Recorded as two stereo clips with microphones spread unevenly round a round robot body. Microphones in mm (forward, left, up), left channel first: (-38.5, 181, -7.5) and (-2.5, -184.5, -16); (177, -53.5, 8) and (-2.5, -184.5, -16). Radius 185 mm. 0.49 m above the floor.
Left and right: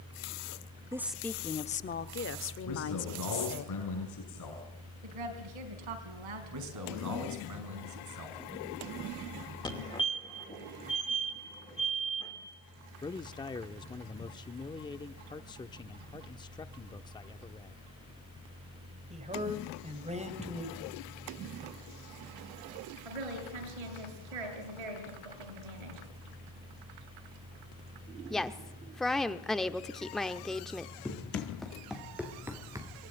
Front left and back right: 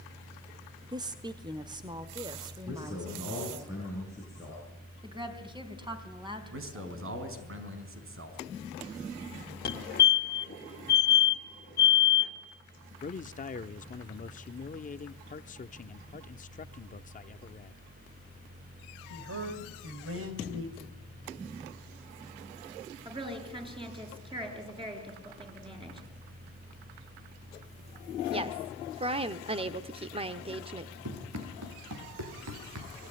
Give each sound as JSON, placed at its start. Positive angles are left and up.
{"t": 0.9, "sound": "a woman speaking", "azimuth_deg": -150, "distance_m": 0.7}
{"t": 2.6, "sound": "a man speaking", "azimuth_deg": 135, "distance_m": 5.5}
{"t": 5.0, "sound": "a woman speaking", "azimuth_deg": -75, "distance_m": 4.5}
{"t": 6.5, "sound": "a man speaking", "azimuth_deg": -125, "distance_m": 5.0}
{"t": 9.7, "sound": "a fire alarm", "azimuth_deg": 20, "distance_m": 2.5}
{"t": 13.0, "sound": "a man speaking", "azimuth_deg": 25, "distance_m": 0.9}
{"t": 19.1, "sound": "a man speaking", "azimuth_deg": -155, "distance_m": 3.0}
{"t": 23.1, "sound": "a woman speaking", "azimuth_deg": -75, "distance_m": 8.5}
{"t": 28.3, "sound": "a woman speaking", "azimuth_deg": -175, "distance_m": 1.0}
{"t": 31.1, "sound": "running footsteps", "azimuth_deg": 180, "distance_m": 5.5}